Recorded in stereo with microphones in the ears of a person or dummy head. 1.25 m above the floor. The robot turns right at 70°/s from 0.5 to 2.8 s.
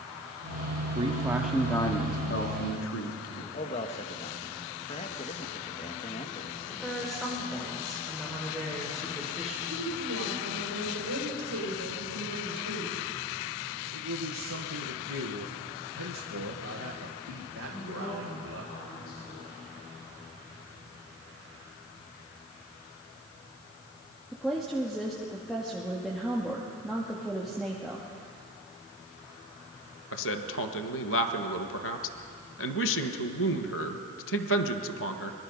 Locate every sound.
0.9 s a man speaking: 40° right, 2 m; by 3.4 s 90° left, 2 m
3.5 s a man speaking: 30° left (ahead or behind), 1.8 m
6.7 s a woman speaking: centre (ahead or behind), 5.5 m
9.7 s a woman speaking: 85° right, 5.5 m
13.9 s a man speaking: 70° right (ahead or behind), 1.2 m
17.7 s a woman speaking: 55° left (ahead or behind), 6.5 m
24.3 s a woman speaking: centre (ahead or behind), 2 m
30.1 s a man speaking: 70° left (ahead or behind), 1.3 m